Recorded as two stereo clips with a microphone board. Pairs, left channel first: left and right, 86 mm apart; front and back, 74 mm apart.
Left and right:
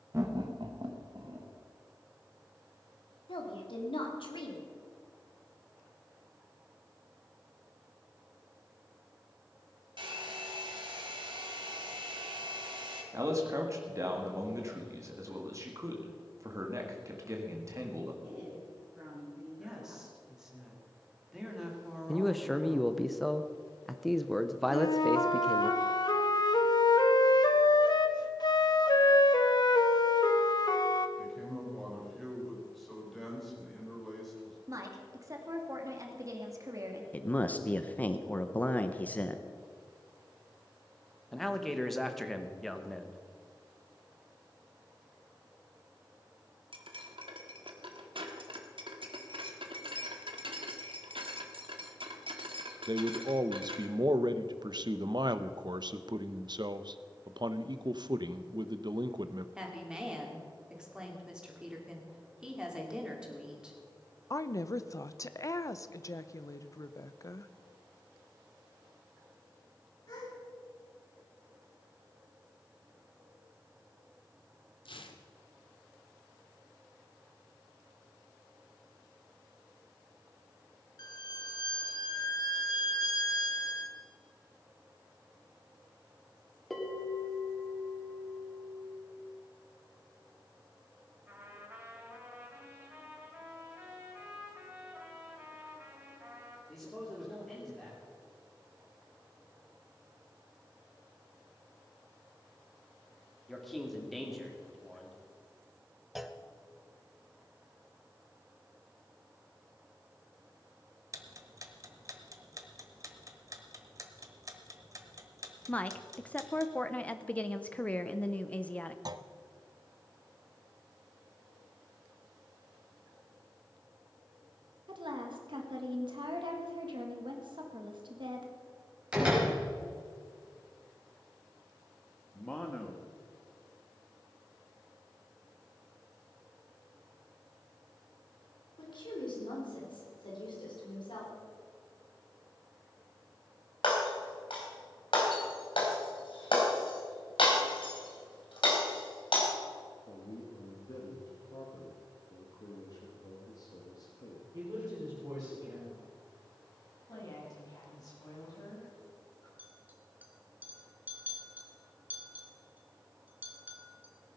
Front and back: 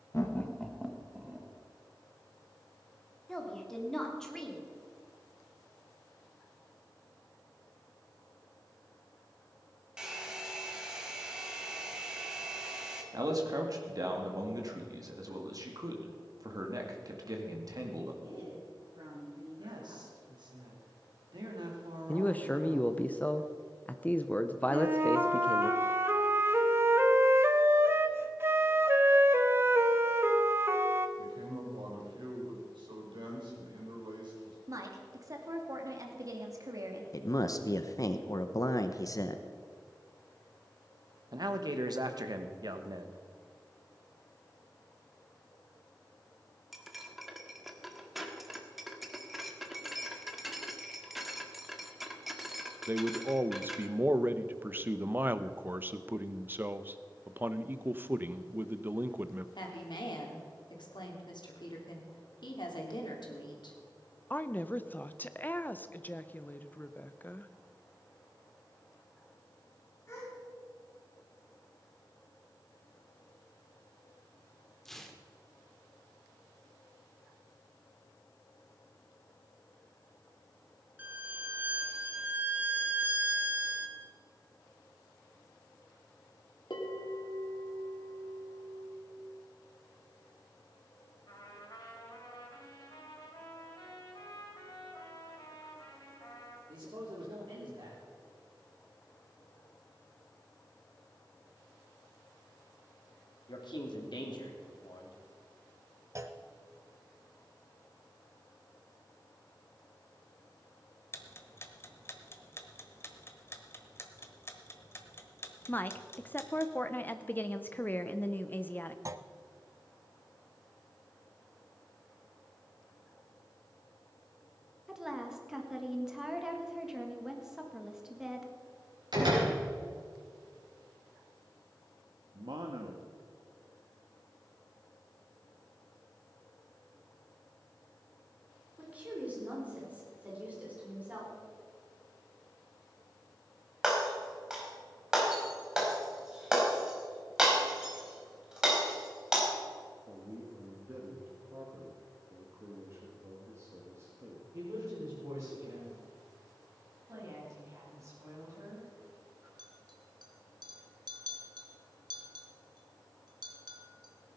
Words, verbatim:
Sylvia did not dream. Alice crouched down among the trees as well as she could, for her neck kept getting entangled up. Yes, they are not far. Can you assure me you will be so? At these words, Violet's face became... Mike, except for a fortnight at the beginning of his career... It must be a feint or a blind, he said. An alligator is after him, young men. They would always be more ready to pursue the milder course of putting themselves upon an equal footing with the delinquent member. Happy man, exclaimed Mister Peterkin. He has a dinner to eat. I never thought to ask, ejaculated Rebecca. We suppose there was no end to that. Your king's in danger, Warren. Mike, except for a fortnight at the beginning of his career in the New Asiatic. At last, Catherine, tired out with her journey, went supperless to bed. Manu. What curious nonsense, said Eustace to himself. He lifted his voice again. Play acting hadn't spoiled her.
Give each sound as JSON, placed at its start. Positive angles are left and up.
{"t": 0.1, "sound": "laughter", "azimuth_deg": -40, "distance_m": 1.0}
{"t": 3.3, "sound": "a woman speaking", "azimuth_deg": 85, "distance_m": 3.0}
{"t": 10.0, "sound": "a hair dryer", "azimuth_deg": -100, "distance_m": 2.0}
{"t": 13.1, "sound": "a man speaking", "azimuth_deg": -145, "distance_m": 1.7}
{"t": 18.2, "sound": "a woman speaking", "azimuth_deg": -160, "distance_m": 3.5}
{"t": 19.6, "sound": "a woman speaking", "azimuth_deg": -175, "distance_m": 2.5}
{"t": 22.1, "sound": "a man speaking", "azimuth_deg": 0, "distance_m": 0.6}
{"t": 24.7, "sound": "a flute", "azimuth_deg": 125, "distance_m": 0.8}
{"t": 31.2, "sound": "a man speaking", "azimuth_deg": 175, "distance_m": 4.5}
{"t": 34.7, "sound": "a woman speaking", "azimuth_deg": -140, "distance_m": 2.5}
{"t": 37.1, "sound": "a man speaking", "azimuth_deg": 25, "distance_m": 0.7}
{"t": 41.3, "sound": "a man speaking", "azimuth_deg": 175, "distance_m": 1.2}
{"t": 46.7, "sound": "cutlery clinking", "azimuth_deg": -90, "distance_m": 1.5}
{"t": 52.9, "sound": "a man speaking", "azimuth_deg": -115, "distance_m": 0.7}
{"t": 59.5, "sound": "a woman speaking", "azimuth_deg": -10, "distance_m": 3.0}
{"t": 64.3, "sound": "a woman speaking", "azimuth_deg": 60, "distance_m": 0.6}
{"t": 70.1, "sound": "a gasp", "azimuth_deg": 55, "distance_m": 6.5}
{"t": 74.8, "sound": "tearing paper", "azimuth_deg": 85, "distance_m": 1.4}
{"t": 81.0, "sound": "a violin", "azimuth_deg": 115, "distance_m": 1.6}
{"t": 86.7, "sound": "a bell", "azimuth_deg": 0, "distance_m": 3.0}
{"t": 91.3, "sound": "a trumpet", "azimuth_deg": -25, "distance_m": 3.5}
{"t": 96.7, "sound": "a man speaking", "azimuth_deg": 175, "distance_m": 3.0}
{"t": 103.5, "sound": "a man speaking", "azimuth_deg": 0, "distance_m": 2.5}
{"t": 106.2, "sound": "a clunk", "azimuth_deg": -175, "distance_m": 0.9}
{"t": 111.1, "sound": "ticking", "azimuth_deg": -50, "distance_m": 1.2}
{"t": 115.7, "sound": "a woman speaking", "azimuth_deg": 35, "distance_m": 0.7}
{"t": 119.0, "sound": "a clunk", "azimuth_deg": -130, "distance_m": 0.5}
{"t": 124.9, "sound": "a woman speaking", "azimuth_deg": -95, "distance_m": 1.5}
{"t": 129.1, "sound": "a door slam", "azimuth_deg": -165, "distance_m": 5.0}
{"t": 132.3, "sound": "a man speaking", "azimuth_deg": 165, "distance_m": 1.2}
{"t": 138.8, "sound": "a woman speaking", "azimuth_deg": 110, "distance_m": 4.0}
{"t": 143.8, "sound": "breaking glass", "azimuth_deg": 100, "distance_m": 4.0}
{"t": 150.1, "sound": "a man speaking", "azimuth_deg": 130, "distance_m": 1.9}
{"t": 154.5, "sound": "a man speaking", "azimuth_deg": -135, "distance_m": 4.0}
{"t": 157.1, "sound": "a woman speaking", "azimuth_deg": 130, "distance_m": 6.0}
{"t": 159.6, "sound": "a clink", "azimuth_deg": -160, "distance_m": 2.0}